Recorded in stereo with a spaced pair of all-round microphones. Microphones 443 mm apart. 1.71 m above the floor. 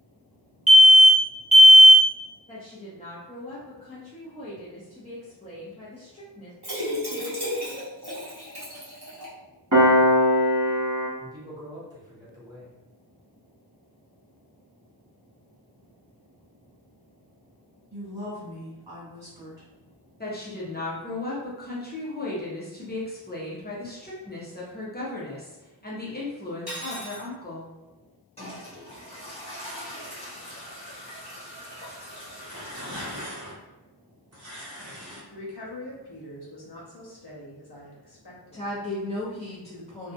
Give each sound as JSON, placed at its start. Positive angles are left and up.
{"t": 0.7, "sound": "an alarm", "side_deg": -15, "distance_m": 0.5}
{"t": 2.5, "sound": "a woman speaking", "side_deg": 15, "distance_m": 0.6}
{"t": 6.6, "sound": "a splash", "side_deg": -60, "distance_m": 0.9}
{"t": 9.7, "sound": "a piano", "side_deg": -40, "distance_m": 0.7}
{"t": 11.2, "sound": "a man speaking", "side_deg": -10, "distance_m": 0.9}
{"t": 17.9, "sound": "a woman speaking", "side_deg": -70, "distance_m": 1.5}
{"t": 20.2, "sound": "a woman speaking", "side_deg": 20, "distance_m": 0.6}
{"t": 26.7, "sound": "cutlery clinking", "side_deg": -60, "distance_m": 1.5}
{"t": 28.4, "sound": "a toilet flushing", "side_deg": 15, "distance_m": 0.9}
{"t": 32.3, "sound": "tearing paper", "side_deg": -35, "distance_m": 0.8}
{"t": 35.3, "sound": "a woman speaking", "side_deg": 60, "distance_m": 0.8}
{"t": 38.5, "sound": "a woman speaking", "side_deg": 15, "distance_m": 0.7}